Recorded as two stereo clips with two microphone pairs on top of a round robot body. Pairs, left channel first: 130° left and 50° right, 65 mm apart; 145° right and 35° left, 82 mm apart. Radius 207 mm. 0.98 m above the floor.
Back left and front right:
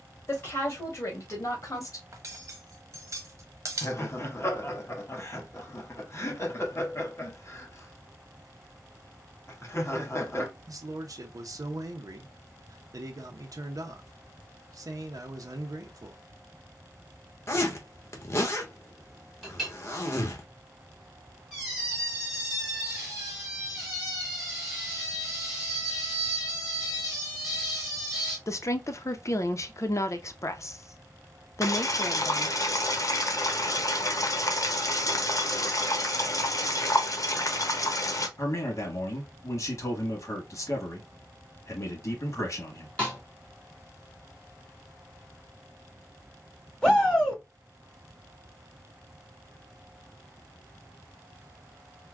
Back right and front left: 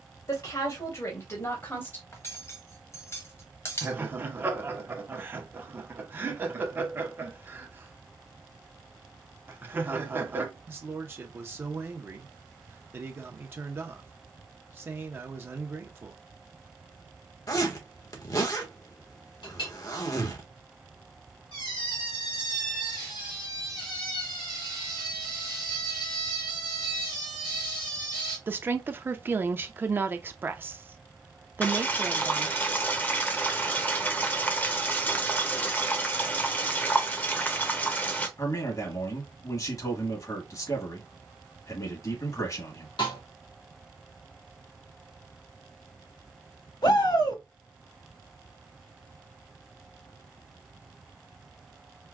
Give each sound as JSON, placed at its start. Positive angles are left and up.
{"t": 0.3, "sound": "a woman speaking", "azimuth_deg": -170, "distance_m": 2.0}
{"t": 2.1, "sound": "cutlery clinking", "azimuth_deg": -90, "distance_m": 0.9}
{"t": 3.8, "sound": "laughter", "azimuth_deg": 95, "distance_m": 1.1}
{"t": 10.7, "sound": "a man speaking", "azimuth_deg": -25, "distance_m": 0.7}
{"t": 17.5, "sound": "a zipper", "azimuth_deg": 175, "distance_m": 1.3}
{"t": 19.4, "sound": "a clink", "azimuth_deg": -145, "distance_m": 2.5}
{"t": 21.5, "sound": "a squeak", "azimuth_deg": -135, "distance_m": 1.1}
{"t": 28.5, "sound": "a woman speaking", "azimuth_deg": 100, "distance_m": 0.7}
{"t": 31.6, "sound": "boiling", "azimuth_deg": 150, "distance_m": 1.0}
{"t": 38.4, "sound": "a man speaking", "azimuth_deg": 170, "distance_m": 1.5}
{"t": 43.0, "sound": "a snare drum", "azimuth_deg": -155, "distance_m": 1.7}
{"t": 46.8, "sound": "a shout", "azimuth_deg": -150, "distance_m": 2.0}